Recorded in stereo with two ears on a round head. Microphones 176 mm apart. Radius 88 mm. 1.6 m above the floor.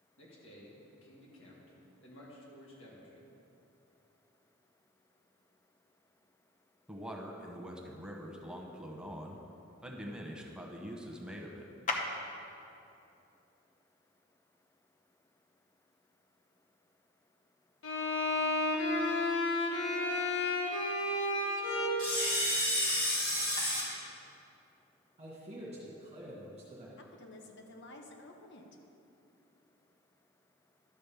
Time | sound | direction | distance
0.2 | a man speaking | 70° left (ahead or behind) | 2.5 m
6.9 | a man speaking | 5° right (ahead or behind) | 1.0 m
11.9 | a clap | 40° left (ahead or behind) | 0.9 m
17.8 | a violin | 70° left (ahead or behind) | 1.1 m
22.0 | a camera shutter | 30° left (ahead or behind) | 2.5 m
25.2 | a man speaking | 35° right (ahead or behind) | 2 m
27.0 | a woman speaking | 60° left (ahead or behind) | 1.0 m